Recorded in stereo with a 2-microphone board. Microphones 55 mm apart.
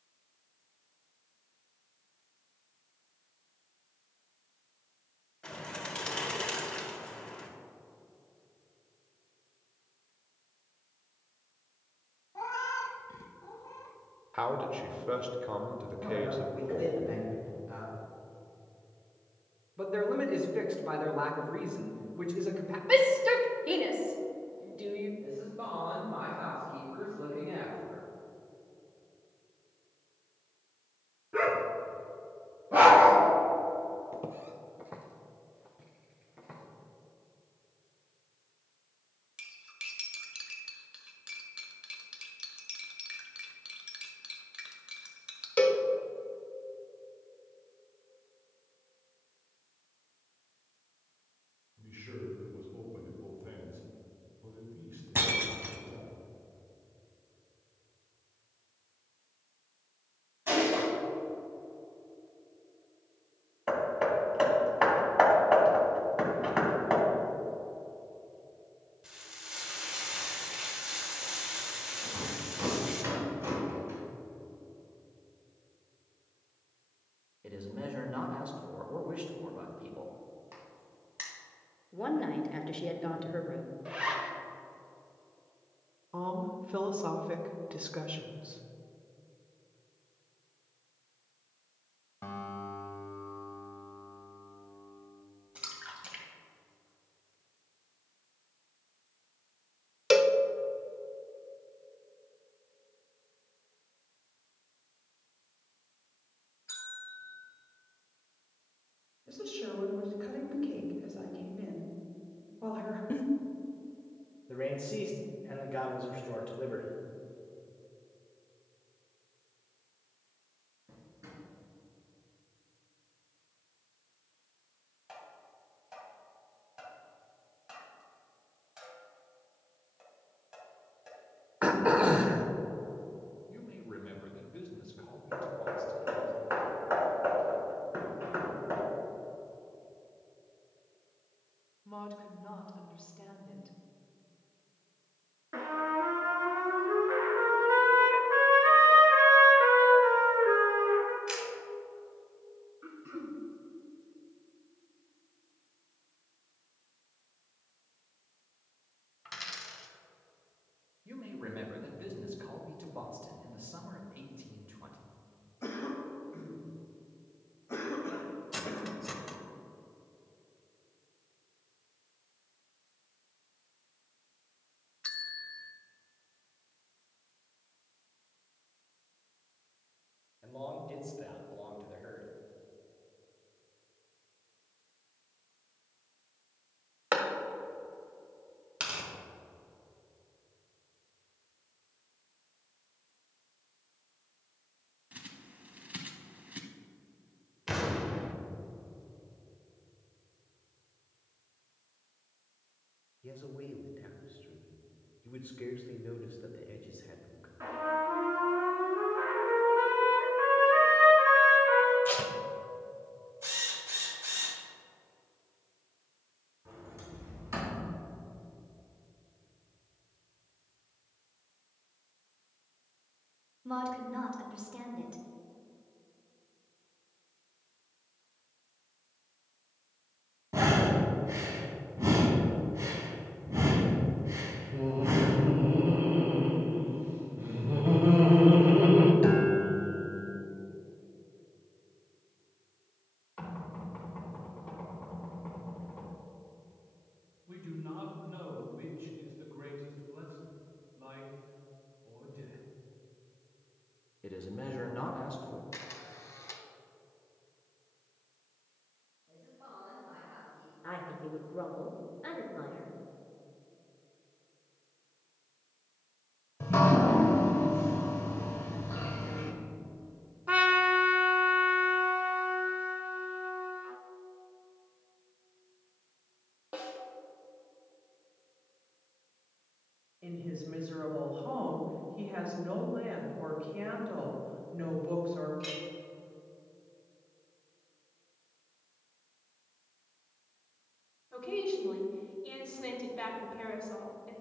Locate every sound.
5.4 s a bird: 20° left (ahead or behind), 1.6 m
12.3 s a cat meowing: 80° left, 0.7 m
14.3 s a man speaking: 20° right (ahead or behind), 0.8 m
16.0 s a man speaking: 40° right (ahead or behind), 3 m
19.8 s a man speaking: 20° right (ahead or behind), 1.1 m
22.9 s a shout: 20° right (ahead or behind), 0.9 m
25.2 s a woman speaking: 50° right (ahead or behind), 1.8 m
31.3 s a dog barking: 25° right (ahead or behind), 1.5 m
32.7 s a dog barking: 40° right (ahead or behind), 2.5 m
34.1 s footsteps: 50° right (ahead or behind), 0.5 m; by 36.6 s 20° right (ahead or behind), 2.5 m
39.4 s cutlery clinking: 20° right (ahead or behind), 1.0 m
45.6 s a cowbell: 25° left (ahead or behind), 0.9 m
51.8 s a man speaking: 50° right (ahead or behind), 2.5 m
55.1 s breaking glass: 45° right (ahead or behind), 0.8 m
60.5 s crushing: 50° right (ahead or behind), 2.5 m
63.7 s hammering: 15° right (ahead or behind), 1.3 m
69.0 s frying: 15° right (ahead or behind), 1.5 m
72.0 s a rattle: 60° right (ahead or behind), 3 m
77.4 s a man speaking: 25° right (ahead or behind), 1.3 m
80.5 s a crack: 45° right (ahead or behind), 2 m
81.9 s a woman speaking: 15° left (ahead or behind), 0.9 m
83.8 s a zipper: 25° right (ahead or behind), 1.4 m
86.1 s a woman speaking: 25° right (ahead or behind), 0.8 m
92.2 s a guitar: 50° left (ahead or behind), 1.0 m
95.5 s a splash: 25° right (ahead or behind), 1.6 m
100.1 s a cowbell: 10° right (ahead or behind), 0.6 m
106.7 s a bell: 60° left (ahead or behind), 1.6 m
109.3 s a woman speaking: 15° right (ahead or behind), 2 m
113.1 s a giggle: 35° left (ahead or behind), 0.7 m
114.5 s a man speaking: 25° left (ahead or behind), 1.1 m
120.9 s a drawer: 80° right, 3 m
125.1 s tapping: 15° right (ahead or behind), 2.5 m
131.6 s throat clearing: 25° right (ahead or behind), 0.8 m
133.5 s a man speaking: 25° left (ahead or behind), 1.1 m
135.3 s hammering: 55° right (ahead or behind), 1.8 m
141.8 s a woman speaking: 20° left (ahead or behind), 1.1 m
145.5 s a trumpet: 85° right, 1.2 m
151.3 s a camera shutter: 15° right (ahead or behind), 1.4 m
152.8 s throat clearing: 50° right (ahead or behind), 1.9 m
159.2 s a dropped coin: 5° left (ahead or behind), 1.4 m
161.1 s a man speaking: 40° right (ahead or behind), 1.6 m
165.6 s a cough: 55° left (ahead or behind), 1.6 m
168.5 s cutlery clinking: centre (ahead or behind), 0.9 m
175.0 s a bell: 20° left (ahead or behind), 0.6 m
180.4 s a man speaking: 10° left (ahead or behind), 1.5 m
187.1 s a clap: 35° right (ahead or behind), 1.2 m
188.8 s tearing paper: 25° right (ahead or behind), 1.4 m
195.1 s a bird: 30° right (ahead or behind), 0.7 m
197.7 s an explosion: 5° right (ahead or behind), 1.0 m
203.2 s a man speaking: 35° left (ahead or behind), 1.0 m
207.6 s a trumpet: 65° right (ahead or behind), 3 m
212.1 s tape being pulled: 35° left (ahead or behind), 0.8 m
213.4 s a drill: 60° right (ahead or behind), 2 m
216.7 s a sliding door: 65° right (ahead or behind), 3 m
223.7 s a woman speaking: 20° right (ahead or behind), 1.3 m
230.5 s breathing: 70° right (ahead or behind), 1.0 m
234.7 s laughter: 50° right (ahead or behind), 1.5 m
239.2 s a piano: 30° left (ahead or behind), 1.4 m
243.4 s knocking: 20° left (ahead or behind), 2.5 m
247.5 s a man speaking: 50° right (ahead or behind), 2.5 m
254.2 s a man speaking: 20° left (ahead or behind), 0.8 m
255.7 s a camera shutter: 65° left (ahead or behind), 0.9 m
259.3 s a woman speaking: 60° right (ahead or behind), 3 m
260.8 s a woman speaking: 30° left (ahead or behind), 0.9 m
266.6 s dripping: 50° left (ahead or behind), 1.1 m
270.5 s a trumpet: 30° right (ahead or behind), 0.6 m
276.7 s a snare drum: 30° right (ahead or behind), 2.5 m
280.2 s a woman speaking: 30° right (ahead or behind), 1.9 m
285.6 s a clink: centre (ahead or behind), 1.6 m
291.3 s a woman speaking: 20° left (ahead or behind), 2 m